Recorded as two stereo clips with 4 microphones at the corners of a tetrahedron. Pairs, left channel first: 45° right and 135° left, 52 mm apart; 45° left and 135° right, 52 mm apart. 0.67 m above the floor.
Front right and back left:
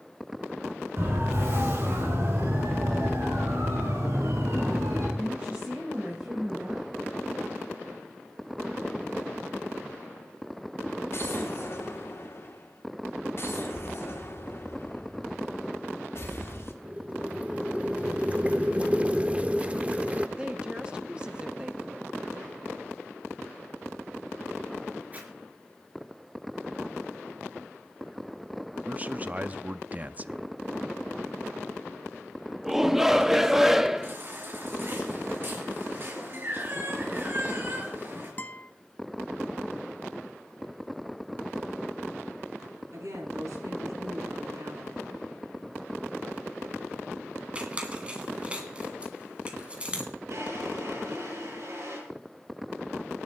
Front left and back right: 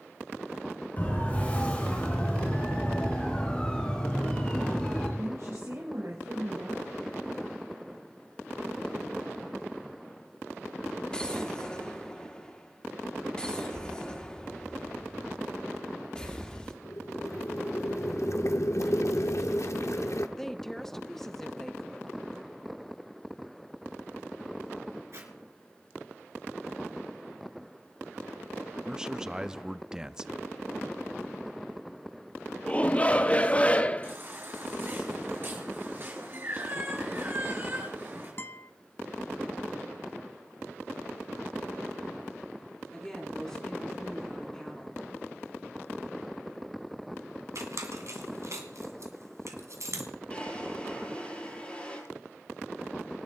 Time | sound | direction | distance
1.0 | a siren | 100° left | 4.5 m
5.2 | a woman speaking | 160° right | 3.5 m
11.1 | an explosion | 25° right | 2 m
16.8 | boiling | 70° left | 0.8 m
20.4 | a woman speaking | 115° left | 0.9 m
25.1 | a zipper | 165° right | 3.5 m
28.9 | a man speaking | 160° left | 0.6 m
32.6 | a shout | 60° left | 0.7 m
34.0 | a baby crying | straight behind | 4.5 m
38.4 | a guitar | 5° left | 0.6 m
42.9 | a woman speaking | 125° left | 7 m
47.5 | a squeak | 155° right | 2 m
50.3 | a drawer | 110° left | 7 m